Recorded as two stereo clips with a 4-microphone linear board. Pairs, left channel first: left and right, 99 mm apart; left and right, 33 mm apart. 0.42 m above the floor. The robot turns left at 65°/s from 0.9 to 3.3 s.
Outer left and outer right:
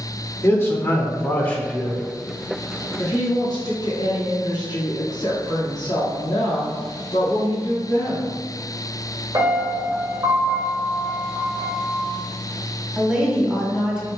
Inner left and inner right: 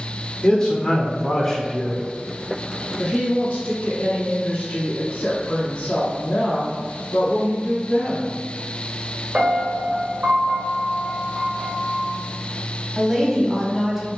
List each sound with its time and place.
0.4 s a man speaking: 25° left (ahead or behind), 0.9 m; by 2.1 s centre (ahead or behind), 0.9 m
3.0 s a woman speaking: 35° left (ahead or behind), 1.7 m; by 8.3 s 45° left (ahead or behind), 1.7 m
9.3 s a piano: 40° right (ahead or behind), 1.5 m
12.9 s a woman speaking: 10° right (ahead or behind), 1.3 m